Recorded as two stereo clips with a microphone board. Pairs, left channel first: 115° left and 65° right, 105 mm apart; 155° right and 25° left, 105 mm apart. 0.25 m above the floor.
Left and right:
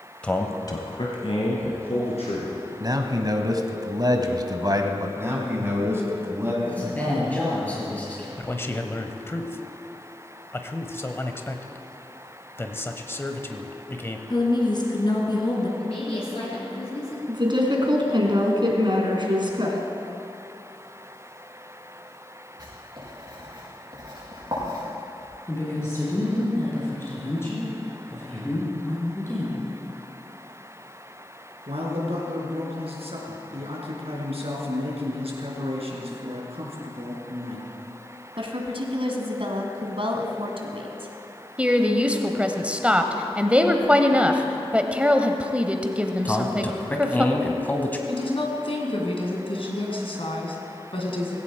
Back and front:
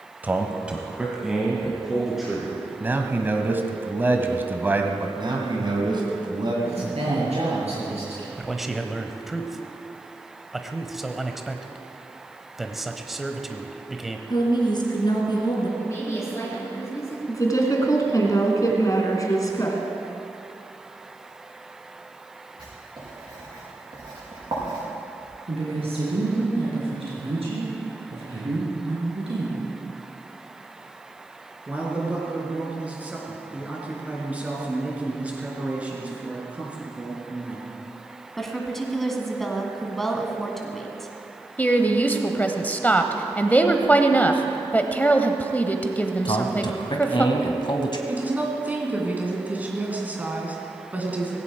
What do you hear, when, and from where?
0.2 s a man speaking: 55° left, 1.0 m; by 2.6 s 110° left, 3.5 m
2.8 s a man speaking: 40° right, 1.4 m
5.2 s a man speaking: 10° right, 2.5 m
6.6 s a man speaking: 35° left, 6 m
8.4 s a man speaking: 105° left, 1.0 m
14.3 s a woman speaking: 155° left, 3 m
15.8 s a woman speaking: 140° left, 5.5 m
17.3 s a woman speaking: 105° right, 2.5 m
22.6 s writing: 20° right, 7 m
25.5 s a woman speaking: 50° left, 4 m
31.7 s a man speaking: 55° right, 3.5 m
38.4 s a woman speaking: 70° right, 2.0 m
41.6 s a woman speaking: 115° right, 1.0 m
46.2 s a man speaking: straight behind, 1.5 m
48.1 s a woman speaking: 95° left, 3 m